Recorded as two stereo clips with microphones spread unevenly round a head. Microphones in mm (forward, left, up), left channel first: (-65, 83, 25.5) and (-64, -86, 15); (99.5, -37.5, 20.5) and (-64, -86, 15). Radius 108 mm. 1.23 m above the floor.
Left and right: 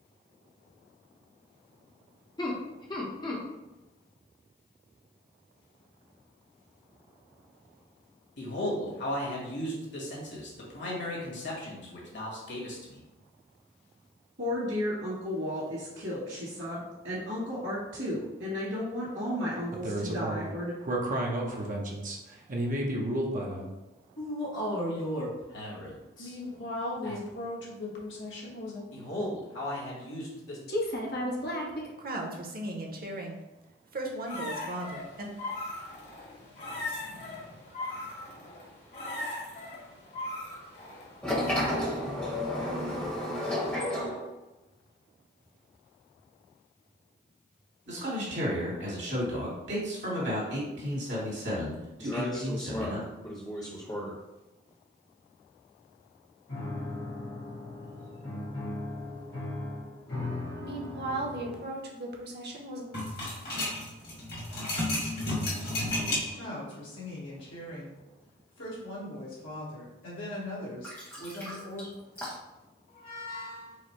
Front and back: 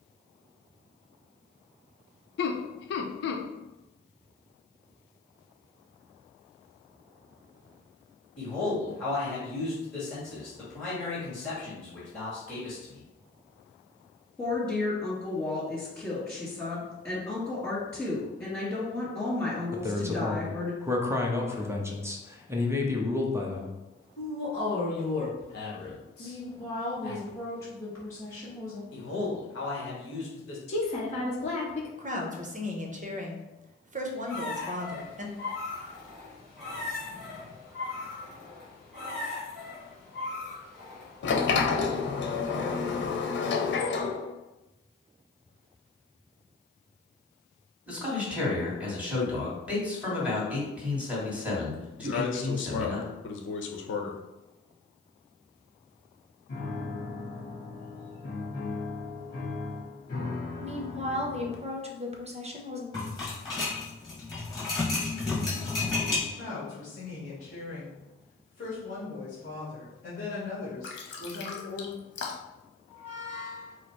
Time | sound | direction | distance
2.4 | laughter | 20° left | 0.7 m
8.4 | a man speaking | 100° left | 1.7 m
14.4 | a woman speaking | 60° right | 1.9 m
19.7 | a man speaking | 95° right | 0.8 m
24.2 | a man speaking | 60° left | 1.1 m
26.2 | a woman speaking | 95° left | 1.2 m
28.9 | a man speaking | 55° left | 1.1 m
30.7 | a woman speaking | 70° left | 1.0 m
32.0 | a woman speaking | 120° right | 1.0 m
34.3 | a squeak | 105° left | 1.6 m
41.2 | a sliding door | 5° left | 0.8 m
47.9 | a man speaking | 80° right | 2 m
52.0 | a man speaking | 15° left | 0.8 m
56.5 | a piano | 65° left | 1.7 m
60.6 | a woman speaking | 110° right | 1.0 m
62.9 | a rattle | 85° left | 1.7 m
66.3 | a woman speaking | 70° left | 1.5 m
70.8 | dripping | 10° left | 0.9 m
72.9 | a squeak | 115° left | 1.2 m